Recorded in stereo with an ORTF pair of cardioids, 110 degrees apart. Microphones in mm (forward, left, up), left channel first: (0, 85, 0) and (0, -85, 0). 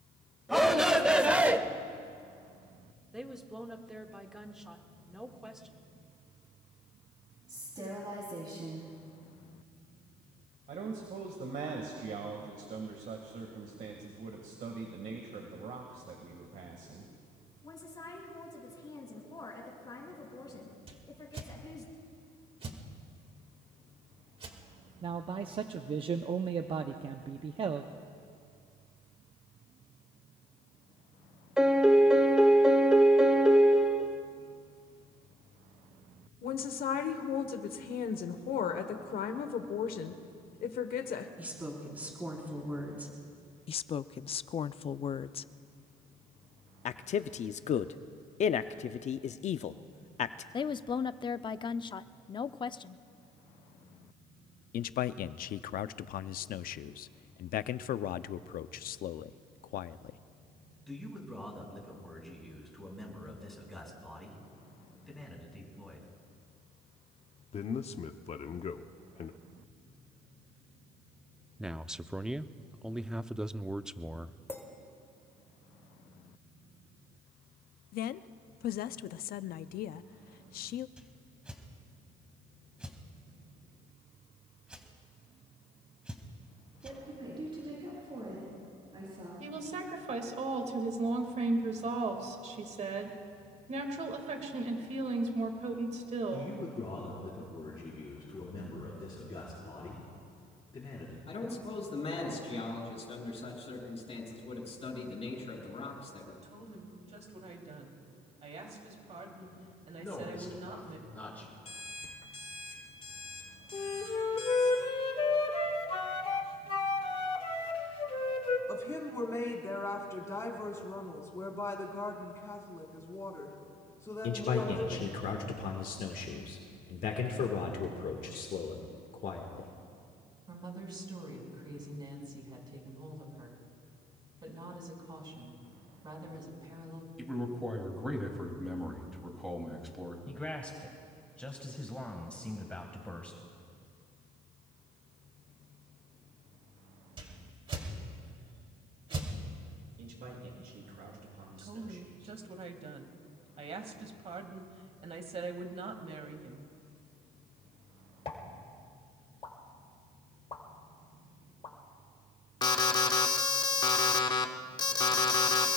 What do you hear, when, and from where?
0.5 s a shout: straight ahead, 2 m; by 1.6 s 10° right, 1.4 m
3.1 s a woman speaking: 5° right, 1.8 m
7.5 s a woman speaking: 25° right, 3.5 m
10.7 s a man speaking: 50° right, 1.9 m
17.6 s a woman speaking: 25° left, 6.5 m
20.9 s a whoosh: 35° right, 2 m
25.0 s a man speaking: 35° right, 0.7 m
31.6 s a piano: 5° right, 1.1 m
36.4 s a woman speaking: 60° left, 1.2 m
41.4 s a woman speaking: 10° right, 4.5 m
43.7 s a woman speaking: 35° left, 0.5 m
46.9 s a man speaking: 45° left, 0.5 m
50.5 s a woman speaking: 30° left, 0.5 m
54.7 s a man speaking: 60° left, 0.6 m
60.9 s a man speaking: straight ahead, 6 m
67.5 s a man speaking: 40° left, 0.7 m
71.6 s a man speaking: 5° right, 0.6 m
74.5 s a clink: 15° left, 2.5 m
77.9 s a woman speaking: 65° left, 0.6 m
81.0 s a whoosh: 5° right, 2 m
86.8 s a woman speaking: 30° right, 7.5 m
89.4 s a woman speaking: 40° right, 2 m
96.3 s a man speaking: 25° left, 4.5 m
101.3 s a man speaking: 35° left, 6.5 m
106.4 s a woman speaking: 40° right, 3 m
110.0 s a man speaking: 10° left, 6.5 m
111.7 s an alarm clock: 35° left, 3 m
113.7 s a flute: 35° left, 1.8 m
118.7 s a woman speaking: 20° left, 4.5 m
124.2 s a man speaking: 55° left, 1.7 m
130.5 s a woman speaking: 25° right, 5.5 m
137.2 s a man speaking: straight ahead, 3 m
140.3 s a man speaking: 10° left, 1.7 m
147.2 s a whoosh: 30° right, 3 m
150.0 s a man speaking: 65° right, 6.5 m
151.6 s a woman speaking: 35° right, 2 m
158.2 s a pop: 35° left, 2.5 m
162.6 s an alarm: 25° left, 1.1 m